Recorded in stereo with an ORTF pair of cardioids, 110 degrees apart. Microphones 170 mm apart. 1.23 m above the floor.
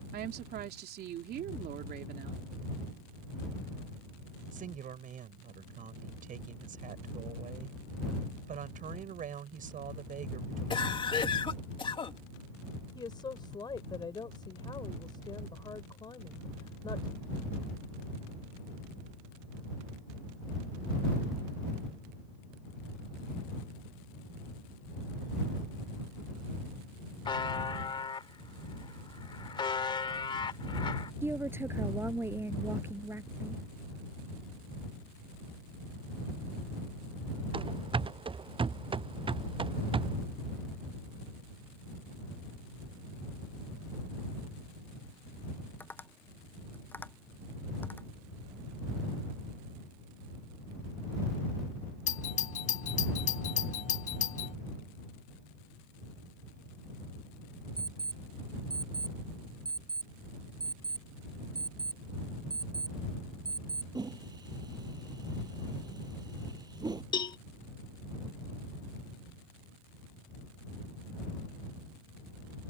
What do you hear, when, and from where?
0.1 s a woman speaking: 65° right
4.5 s a woman speaking: 50° right
10.7 s a cough: 30° left
12.9 s a woman speaking: 25° left
27.2 s a buzzer: 30° left
31.2 s a woman speaking: 15° right
37.5 s running footsteps: 30° right
45.8 s tapping: 10° left
52.1 s a doorbell: 45° left
57.8 s an alarm clock: 20° right
64.0 s a whoosh: 25° right
67.1 s a cowbell: 25° left